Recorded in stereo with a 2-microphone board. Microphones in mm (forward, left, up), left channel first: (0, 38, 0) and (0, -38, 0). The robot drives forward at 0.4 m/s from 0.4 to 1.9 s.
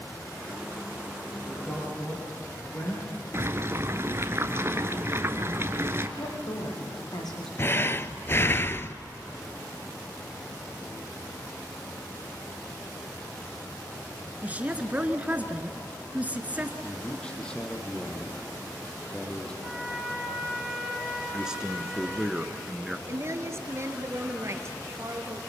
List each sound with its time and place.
1.4 s a man speaking: 35° left (ahead or behind), 6.5 m
3.3 s boiling: 35° right (ahead or behind), 1.4 m
6.2 s a woman speaking: 60° left (ahead or behind), 5.5 m
7.6 s breathing: 35° left (ahead or behind), 0.6 m
14.4 s a woman speaking: 20° right (ahead or behind), 1.4 m
16.8 s a man speaking: 15° left (ahead or behind), 3.5 m
19.6 s a trumpet: centre (ahead or behind), 5.5 m
21.3 s a man speaking: 10° right (ahead or behind), 1.3 m
23.1 s a woman speaking: 40° right (ahead or behind), 1.8 m